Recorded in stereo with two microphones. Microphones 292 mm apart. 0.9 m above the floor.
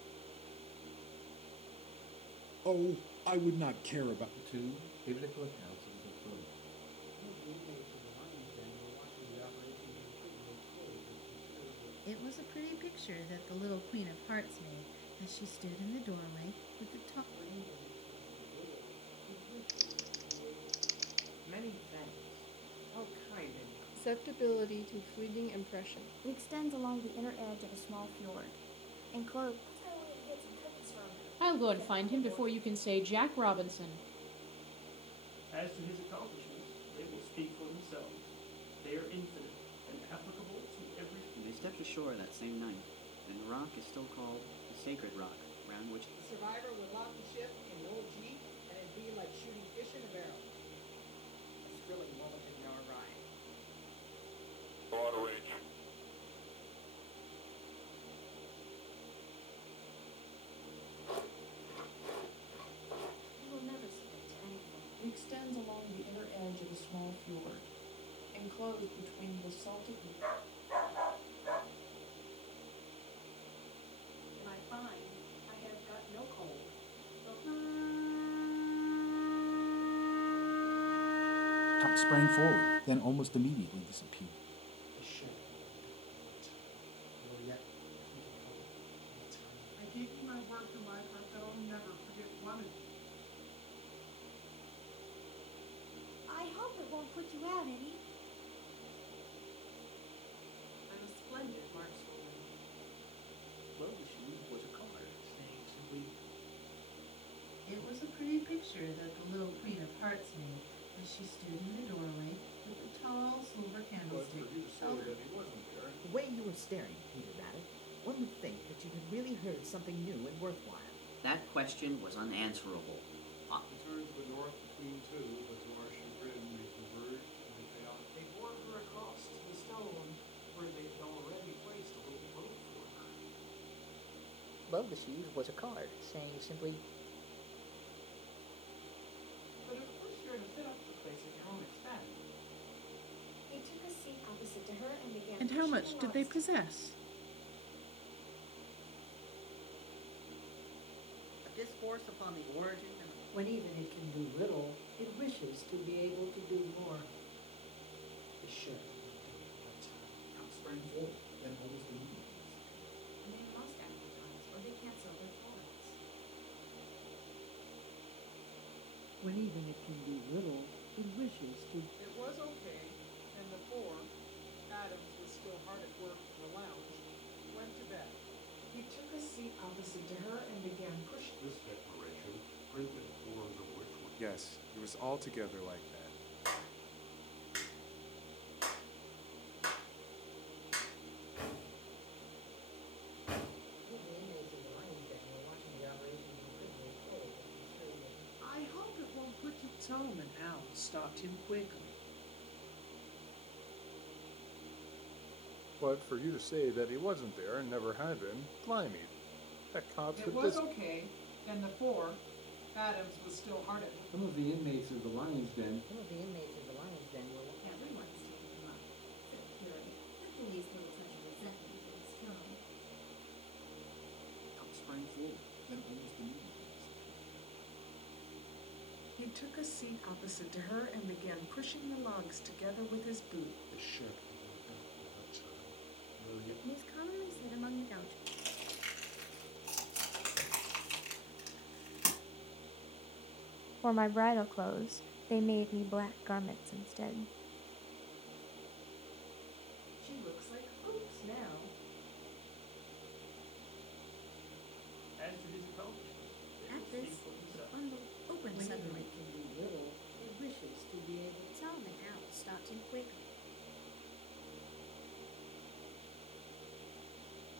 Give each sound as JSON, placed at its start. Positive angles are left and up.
{"t": 2.6, "sound": "a man speaking", "side_deg": -25, "distance_m": 0.7}
{"t": 4.4, "sound": "a man speaking", "side_deg": -30, "distance_m": 1.1}
{"t": 7.2, "sound": "a man speaking", "side_deg": -55, "distance_m": 2.5}
{"t": 12.1, "sound": "a woman speaking", "side_deg": 40, "distance_m": 0.9}
{"t": 17.3, "sound": "a man speaking", "side_deg": -50, "distance_m": 3.0}
{"t": 19.7, "sound": "typing on a keyboard", "side_deg": -10, "distance_m": 0.6}
{"t": 21.4, "sound": "a man speaking", "side_deg": -25, "distance_m": 3.0}
{"t": 24.0, "sound": "a woman speaking", "side_deg": 30, "distance_m": 0.6}
{"t": 26.2, "sound": "a woman speaking", "side_deg": -5, "distance_m": 1.4}
{"t": 29.6, "sound": "a woman speaking", "side_deg": -15, "distance_m": 5.0}
{"t": 31.4, "sound": "a woman speaking", "side_deg": -20, "distance_m": 0.8}
{"t": 35.5, "sound": "a man speaking", "side_deg": 0, "distance_m": 4.5}
{"t": 41.4, "sound": "a man speaking", "side_deg": -70, "distance_m": 1.2}
{"t": 46.2, "sound": "a woman speaking", "side_deg": -25, "distance_m": 2.0}
{"t": 51.6, "sound": "a man speaking", "side_deg": 35, "distance_m": 2.5}
{"t": 54.9, "sound": "a man speaking", "side_deg": -20, "distance_m": 0.8}
{"t": 60.6, "sound": "a drawer", "side_deg": 20, "distance_m": 6.5}
{"t": 63.4, "sound": "a woman speaking", "side_deg": 5, "distance_m": 4.0}
{"t": 65.0, "sound": "a woman speaking", "side_deg": 30, "distance_m": 4.0}
{"t": 70.2, "sound": "a dog barking", "side_deg": 5, "distance_m": 5.0}
{"t": 74.4, "sound": "a woman speaking", "side_deg": 25, "distance_m": 6.0}
{"t": 77.4, "sound": "a flute", "side_deg": 50, "distance_m": 0.7}
{"t": 81.8, "sound": "a man speaking", "side_deg": 20, "distance_m": 0.6}
{"t": 85.0, "sound": "a man speaking", "side_deg": -75, "distance_m": 3.5}
{"t": 89.8, "sound": "a woman speaking", "side_deg": 45, "distance_m": 5.0}
{"t": 96.3, "sound": "a woman speaking", "side_deg": -20, "distance_m": 1.7}
{"t": 100.9, "sound": "a woman speaking", "side_deg": -60, "distance_m": 4.5}
{"t": 103.8, "sound": "a man speaking", "side_deg": -55, "distance_m": 1.7}
{"t": 107.7, "sound": "a woman speaking", "side_deg": 40, "distance_m": 6.0}
{"t": 114.1, "sound": "a man speaking", "side_deg": -25, "distance_m": 2.0}
{"t": 116.0, "sound": "a man speaking", "side_deg": -30, "distance_m": 1.0}
{"t": 121.2, "sound": "a man speaking", "side_deg": -65, "distance_m": 1.7}
{"t": 123.7, "sound": "a man speaking", "side_deg": 30, "distance_m": 2.5}
{"t": 128.1, "sound": "a woman speaking", "side_deg": 15, "distance_m": 7.0}
{"t": 134.7, "sound": "a man speaking", "side_deg": -15, "distance_m": 0.6}
{"t": 139.7, "sound": "a woman speaking", "side_deg": 15, "distance_m": 5.5}
{"t": 143.5, "sound": "a woman speaking", "side_deg": 25, "distance_m": 4.5}
{"t": 145.4, "sound": "a woman speaking", "side_deg": -40, "distance_m": 0.6}
{"t": 151.4, "sound": "a man speaking", "side_deg": -40, "distance_m": 1.1}
{"t": 153.3, "sound": "a man speaking", "side_deg": -80, "distance_m": 2.5}
{"t": 158.4, "sound": "a man speaking", "side_deg": -70, "distance_m": 3.0}
{"t": 160.3, "sound": "a man speaking", "side_deg": -50, "distance_m": 4.0}
{"t": 163.2, "sound": "a woman speaking", "side_deg": 40, "distance_m": 3.5}
{"t": 169.2, "sound": "a man speaking", "side_deg": -60, "distance_m": 0.7}
{"t": 172.0, "sound": "a woman speaking", "side_deg": -10, "distance_m": 2.5}
{"t": 178.7, "sound": "a woman speaking", "side_deg": -10, "distance_m": 4.0}
{"t": 181.4, "sound": "a man speaking", "side_deg": 15, "distance_m": 7.0}
{"t": 184.2, "sound": "a man speaking", "side_deg": 0, "distance_m": 0.8}
{"t": 186.4, "sound": "a clap", "side_deg": -45, "distance_m": 2.5}
{"t": 191.4, "sound": "knocking", "side_deg": 5, "distance_m": 4.0}
{"t": 193.8, "sound": "a man speaking", "side_deg": -40, "distance_m": 4.0}
{"t": 198.4, "sound": "a woman speaking", "side_deg": 60, "distance_m": 1.7}
{"t": 199.8, "sound": "a woman speaking", "side_deg": 30, "distance_m": 1.6}
{"t": 205.8, "sound": "a man speaking", "side_deg": -15, "distance_m": 0.5}
{"t": 210.2, "sound": "a woman speaking", "side_deg": -75, "distance_m": 4.5}
{"t": 214.1, "sound": "a man speaking", "side_deg": -65, "distance_m": 2.0}
{"t": 215.9, "sound": "a man speaking", "side_deg": -30, "distance_m": 1.1}
{"t": 217.6, "sound": "a woman speaking", "side_deg": 50, "distance_m": 5.5}
{"t": 224.6, "sound": "a man speaking", "side_deg": -70, "distance_m": 1.3}
{"t": 229.2, "sound": "a woman speaking", "side_deg": 45, "distance_m": 1.6}
{"t": 233.7, "sound": "a man speaking", "side_deg": 55, "distance_m": 1.2}
{"t": 236.6, "sound": "a woman speaking", "side_deg": 40, "distance_m": 0.7}
{"t": 238.3, "sound": "crushing", "side_deg": -55, "distance_m": 4.0}
{"t": 243.8, "sound": "a woman speaking", "side_deg": 10, "distance_m": 0.6}
{"t": 250.0, "sound": "a woman speaking", "side_deg": -55, "distance_m": 3.0}
{"t": 255.2, "sound": "a man speaking", "side_deg": -5, "distance_m": 4.5}
{"t": 256.7, "sound": "a woman speaking", "side_deg": -40, "distance_m": 1.6}
{"t": 258.5, "sound": "a man speaking", "side_deg": -35, "distance_m": 3.0}
{"t": 261.5, "sound": "a woman speaking", "side_deg": 30, "distance_m": 1.3}